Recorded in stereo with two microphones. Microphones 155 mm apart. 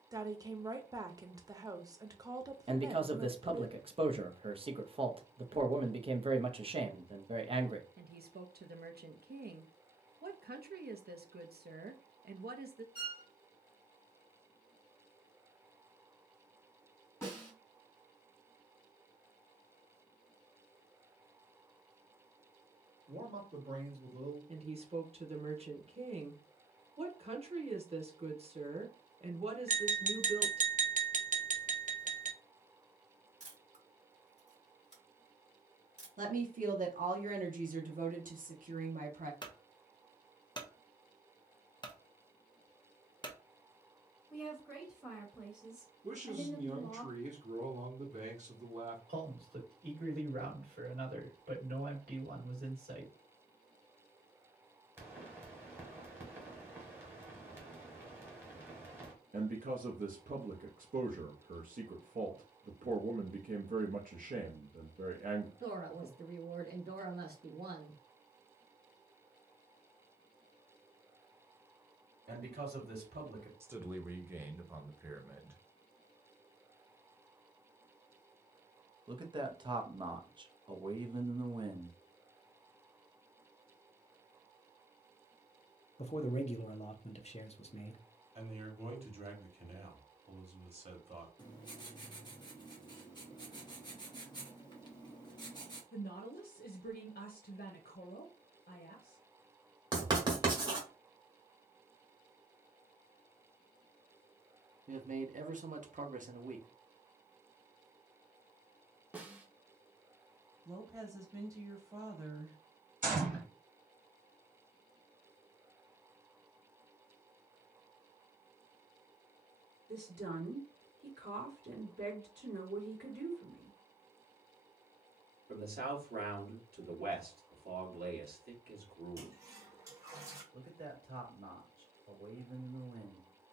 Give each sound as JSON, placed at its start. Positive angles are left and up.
{"t": 0.1, "sound": "a woman speaking", "side_deg": -20, "distance_m": 0.6}
{"t": 2.7, "sound": "a man speaking", "side_deg": -35, "distance_m": 0.6}
{"t": 8.0, "sound": "a woman speaking", "side_deg": -70, "distance_m": 0.6}
{"t": 12.9, "sound": "a violin", "side_deg": -30, "distance_m": 1.2}
{"t": 17.2, "sound": "a snare drum", "side_deg": 15, "distance_m": 1.9}
{"t": 23.1, "sound": "a man speaking", "side_deg": -45, "distance_m": 2.0}
{"t": 24.5, "sound": "a woman speaking", "side_deg": -40, "distance_m": 1.0}
{"t": 29.7, "sound": "tapping", "side_deg": -50, "distance_m": 0.5}
{"t": 33.4, "sound": "a camera shutter", "side_deg": -45, "distance_m": 2.5}
{"t": 36.2, "sound": "a woman speaking", "side_deg": -55, "distance_m": 0.8}
{"t": 39.4, "sound": "a clunk", "side_deg": 30, "distance_m": 0.7}
{"t": 44.3, "sound": "a woman speaking", "side_deg": -5, "distance_m": 1.3}
{"t": 46.0, "sound": "a man speaking", "side_deg": -45, "distance_m": 2.0}
{"t": 49.1, "sound": "a man speaking", "side_deg": -70, "distance_m": 2.5}
{"t": 55.0, "sound": "a pop", "side_deg": -15, "distance_m": 1.5}
{"t": 59.3, "sound": "a man speaking", "side_deg": -55, "distance_m": 0.7}
{"t": 65.6, "sound": "a woman speaking", "side_deg": -70, "distance_m": 1.5}
{"t": 72.3, "sound": "a man speaking", "side_deg": -80, "distance_m": 2.0}
{"t": 73.6, "sound": "a man speaking", "side_deg": -15, "distance_m": 0.7}
{"t": 79.1, "sound": "a man speaking", "side_deg": -30, "distance_m": 0.6}
{"t": 86.0, "sound": "a man speaking", "side_deg": 40, "distance_m": 0.5}
{"t": 88.3, "sound": "a man speaking", "side_deg": -40, "distance_m": 1.4}
{"t": 91.4, "sound": "writing", "side_deg": 25, "distance_m": 1.1}
{"t": 95.9, "sound": "a woman speaking", "side_deg": 75, "distance_m": 0.6}
{"t": 99.9, "sound": "writing", "side_deg": -25, "distance_m": 1.5}
{"t": 104.9, "sound": "a man speaking", "side_deg": -50, "distance_m": 0.7}
{"t": 109.1, "sound": "a snare drum", "side_deg": -10, "distance_m": 0.7}
{"t": 110.7, "sound": "a woman speaking", "side_deg": -20, "distance_m": 0.9}
{"t": 113.0, "sound": "a gunshot", "side_deg": -50, "distance_m": 2.5}
{"t": 119.9, "sound": "a woman speaking", "side_deg": -85, "distance_m": 2.5}
{"t": 125.5, "sound": "a man speaking", "side_deg": -70, "distance_m": 1.7}
{"t": 129.2, "sound": "a toilet flushing", "side_deg": -20, "distance_m": 1.3}
{"t": 130.5, "sound": "a man speaking", "side_deg": -65, "distance_m": 2.0}